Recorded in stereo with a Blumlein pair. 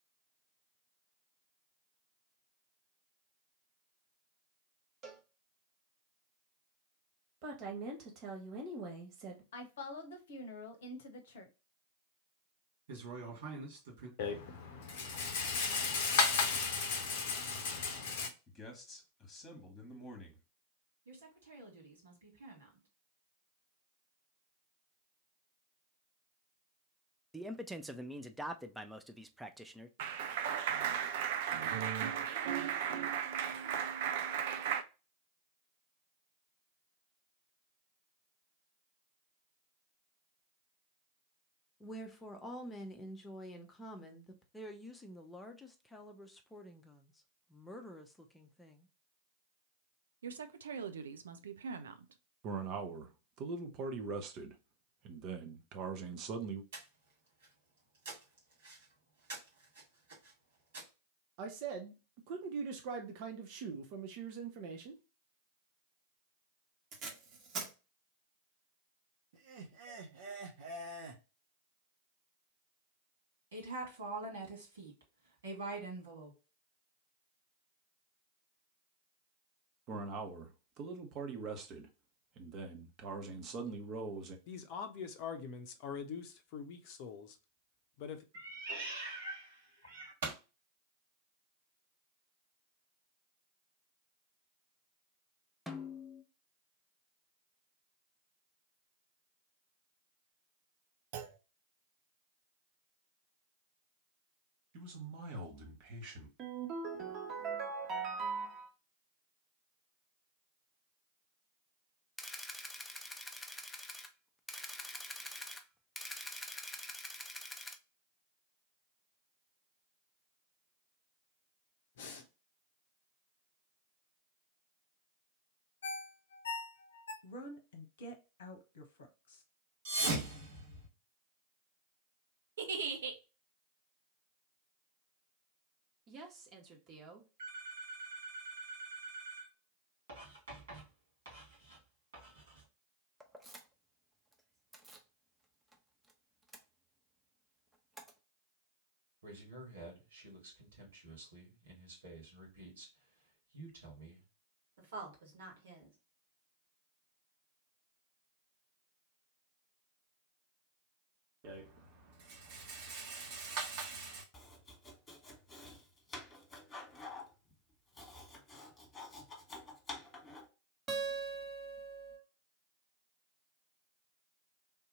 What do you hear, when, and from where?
5.0 s a cowbell: 35° right, 1.3 m
7.4 s a woman speaking: 40° right, 1.5 m
9.5 s a woman speaking: 60° left, 0.8 m
12.9 s a man speaking: 65° right, 2 m
14.2 s a rattle: 50° left, 0.7 m
18.5 s a man speaking: 20° left, 1.2 m
21.1 s a woman speaking: 70° right, 2 m
27.3 s a man speaking: straight ahead, 0.6 m
30.0 s a clap: 55° right, 0.5 m
41.8 s a woman speaking: 20° left, 0.9 m
44.5 s a woman speaking: 10° left, 0.7 m
50.2 s a woman speaking: 70° right, 0.5 m
52.4 s a man speaking: 40° right, 0.7 m
56.7 s breathing: 65° right, 2 m
61.4 s a man speaking: 45° right, 0.7 m
66.9 s tape being pulled: 35° right, 1.2 m
69.3 s laughter: 55° right, 0.8 m
73.5 s a woman speaking: 65° right, 2 m
79.9 s a man speaking: 35° right, 1.0 m
84.5 s a man speaking: 45° left, 0.6 m
88.3 s a cat meowing: 70° right, 2 m
90.2 s a pop: 65° right, 1.9 m
95.7 s a snare drum: 5° left, 0.6 m
101.1 s a clunk: 50° right, 0.5 m
104.7 s a man speaking: 45° right, 1.6 m
106.4 s a ringtone: 35° right, 1.2 m
112.2 s a camera shutter: 10° left, 0.5 m
122.0 s breathing: 55° left, 0.6 m
125.8 s a ringtone: 65° left, 0.7 m
127.2 s a woman speaking: 60° left, 0.9 m
129.8 s a thud: 65° right, 1.7 m
132.6 s a giggle: 65° right, 0.7 m
136.1 s a woman speaking: 30° right, 1.2 m
137.4 s a phone ringing: 65° right, 2 m
140.1 s writing: 65° right, 2.5 m
143.2 s keys jangling: 5° right, 0.9 m
149.2 s a man speaking: 70° right, 2 m
154.8 s a woman speaking: 60° right, 1.7 m
161.4 s a rattle: 50° right, 1.2 m
164.3 s chopping: 20° left, 1.4 m
170.9 s a guitar: 20° right, 1.4 m